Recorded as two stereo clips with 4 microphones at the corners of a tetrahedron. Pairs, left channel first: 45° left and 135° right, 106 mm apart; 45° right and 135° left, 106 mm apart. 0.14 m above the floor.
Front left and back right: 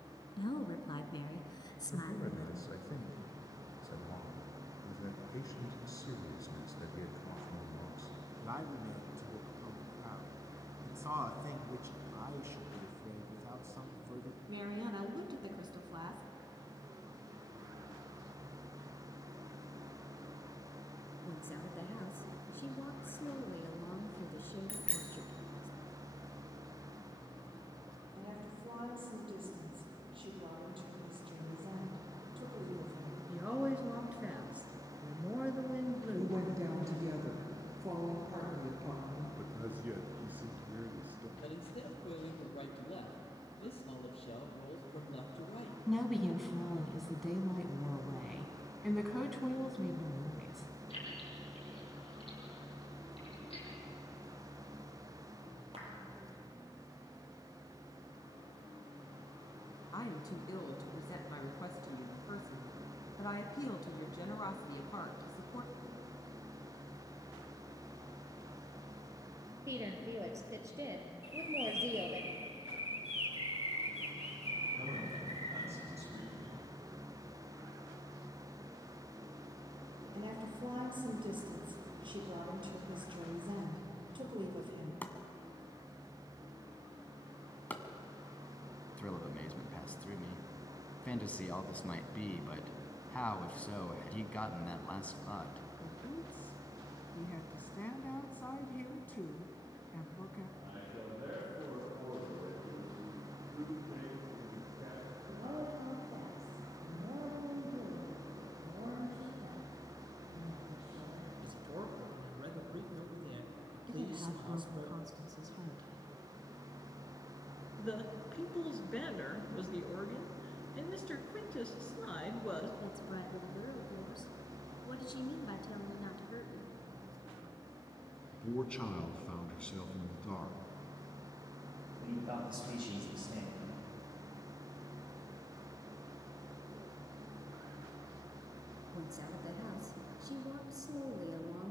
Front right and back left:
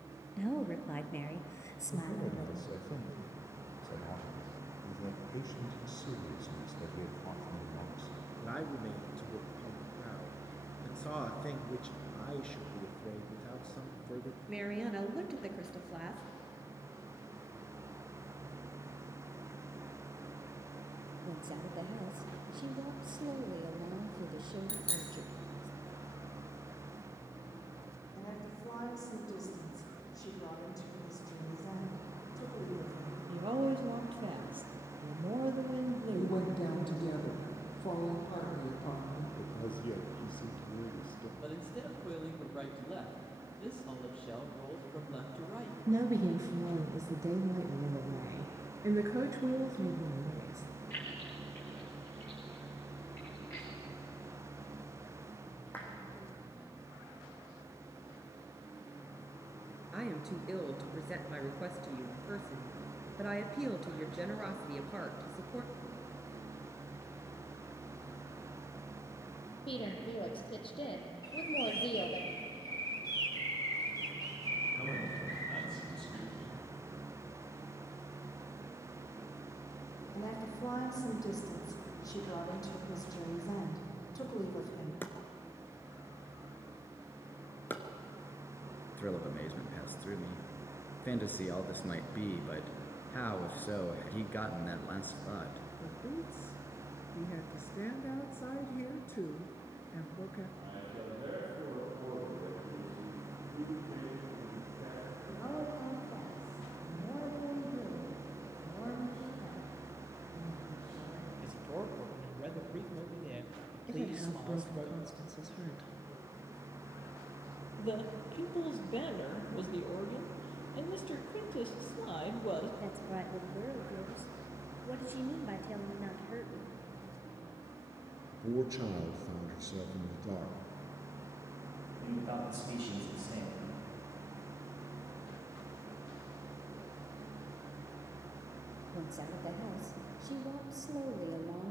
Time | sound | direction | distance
0.4 | a woman speaking | 35° left | 1.7 m
1.9 | a man speaking | 5° right | 3 m
8.4 | a man speaking | 115° right | 1.7 m
14.5 | a woman speaking | 145° right | 2 m
21.2 | a woman speaking | 110° left | 2 m
24.7 | a bicycle bell | 30° right | 2.5 m
28.1 | a woman speaking | 100° right | 6 m
33.3 | a woman speaking | 150° left | 3 m
36.1 | a woman speaking | 80° right | 3.5 m
39.4 | a man speaking | 65° right | 2 m
41.4 | a man speaking | 35° left | 3 m
45.9 | a woman speaking | 135° left | 1.7 m
50.9 | keys jangling | 15° left | 5.5 m
55.7 | a clap | 120° right | 5 m
59.9 | a woman speaking | 50° left | 1.4 m
69.7 | a woman speaking | 75° right | 3 m
71.2 | a bird | 10° left | 4.5 m
74.7 | a man speaking | 130° right | 9.5 m
80.1 | a woman speaking | 100° right | 5 m
85.0 | chopping | 5° right | 1.8 m
89.0 | a man speaking | 10° right | 1.3 m
95.8 | a woman speaking | 10° right | 1.1 m
100.6 | a man speaking | straight behind | 8.5 m
105.3 | a woman speaking | 120° right | 5 m
111.4 | a man speaking | 150° right | 2.5 m
113.9 | a woman speaking | 145° right | 1.2 m
117.8 | a woman speaking | 35° right | 2.5 m
122.8 | a woman speaking | 70° left | 2 m
128.3 | a man speaking | 120° left | 2.0 m
132.0 | a man speaking | 175° right | 10 m
138.9 | a woman speaking | straight behind | 2.5 m